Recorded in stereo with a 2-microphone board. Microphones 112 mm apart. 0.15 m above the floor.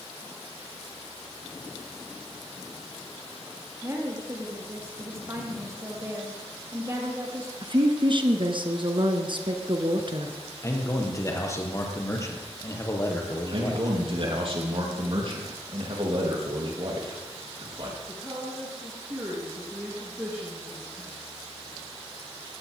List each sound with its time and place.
3.8 s a woman speaking: 30° right (ahead or behind), 5.5 m
7.6 s a woman speaking: 45° right (ahead or behind), 1.8 m
10.6 s a man speaking: 30° left (ahead or behind), 3.5 m
13.5 s a man speaking: 55° right (ahead or behind), 5 m
18.1 s a woman speaking: 25° right (ahead or behind), 5.5 m